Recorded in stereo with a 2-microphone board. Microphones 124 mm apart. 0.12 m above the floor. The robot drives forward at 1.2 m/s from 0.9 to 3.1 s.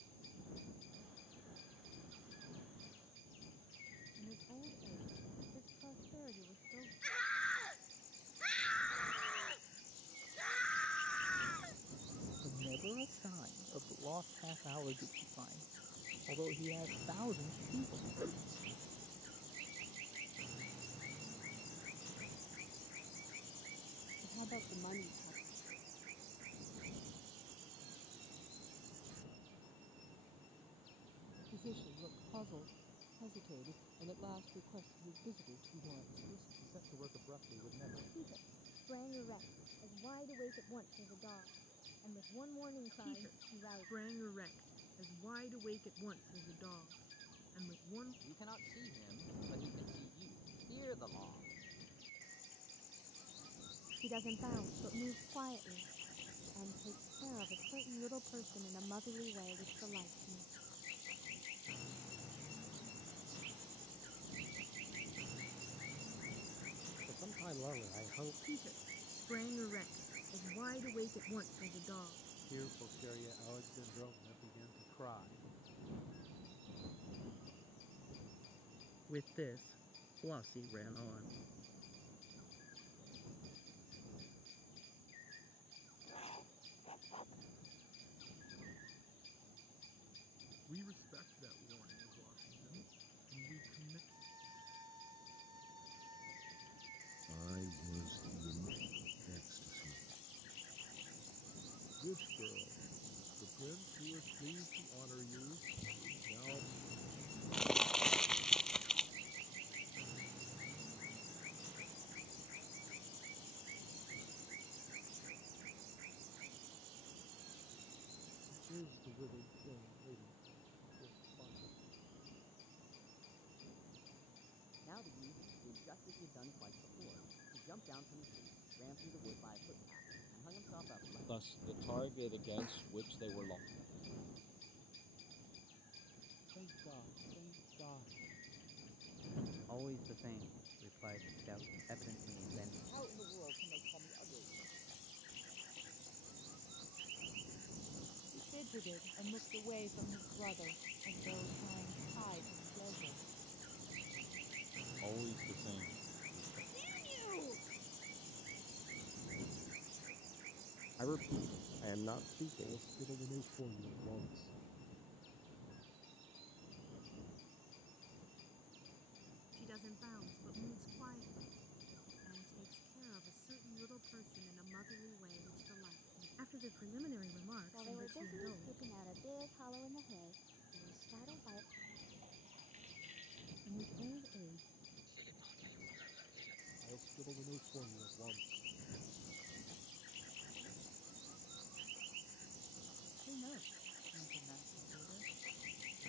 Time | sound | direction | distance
4.2 | a woman speaking | 15° left (ahead or behind) | ?
7.0 | a scream | 10° left (ahead or behind) | ?
12.4 | a man speaking | 35° right (ahead or behind) | ?
18.2 | a whoosh | 25° right (ahead or behind) | ?
24.2 | a woman speaking | 70° left (ahead or behind) | ?
31.4 | a woman speaking | 45° right (ahead or behind) | ?
36.6 | a man speaking | 35° right (ahead or behind) | ?
38.1 | a woman speaking | 40° left (ahead or behind) | ?
43.0 | a woman speaking | 15° left (ahead or behind) | ?
48.2 | a man speaking | 35° left (ahead or behind) | ?
54.0 | a woman speaking | 20° right (ahead or behind) | ?
67.1 | a man speaking | 5° left (ahead or behind) | ?
68.4 | a woman speaking | 25° left (ahead or behind) | ?
72.5 | a man speaking | 30° left (ahead or behind) | ?
79.1 | a woman speaking | 15° left (ahead or behind) | ?
86.0 | writing | 60° left (ahead or behind) | ?
90.7 | a man speaking | 15° right (ahead or behind) | ?
94.1 | a violin | 35° right (ahead or behind) | ?
97.3 | a man speaking | 30° right (ahead or behind) | ?
102.0 | a man speaking | 30° left (ahead or behind) | ?
105.8 | crumpling | 5° left (ahead or behind) | ?
118.5 | a man speaking | 20° right (ahead or behind) | ?
124.8 | a man speaking | 20° left (ahead or behind) | ?
131.3 | a man speaking | 45° left (ahead or behind) | ?
132.6 | a snare drum | 15° right (ahead or behind) | ?
136.6 | a man speaking | 70° left (ahead or behind) | ?
139.5 | a man speaking | 20° right (ahead or behind) | ?
142.9 | a man speaking | 80° left | ?
148.3 | a woman speaking | 60° left (ahead or behind) | ?
154.8 | a man speaking | 55° right (ahead or behind) | ?
156.7 | a shout | 75° left (ahead or behind) | ?
161.0 | a man speaking | 35° left (ahead or behind) | ?
162.6 | a man speaking | 35° left (ahead or behind) | ?
169.6 | a woman speaking | 5° right (ahead or behind) | ?
176.4 | a woman speaking | 20° right (ahead or behind) | ?
177.7 | a woman speaking | centre (ahead or behind) | ?
181.7 | a running tap | 75° right (ahead or behind) | ?
183.7 | a woman speaking | 45° right (ahead or behind) | ?
185.1 | whispering | 35° right (ahead or behind) | ?
186.8 | a man speaking | 45° left (ahead or behind) | ?
193.3 | a woman speaking | 35° left (ahead or behind) | ?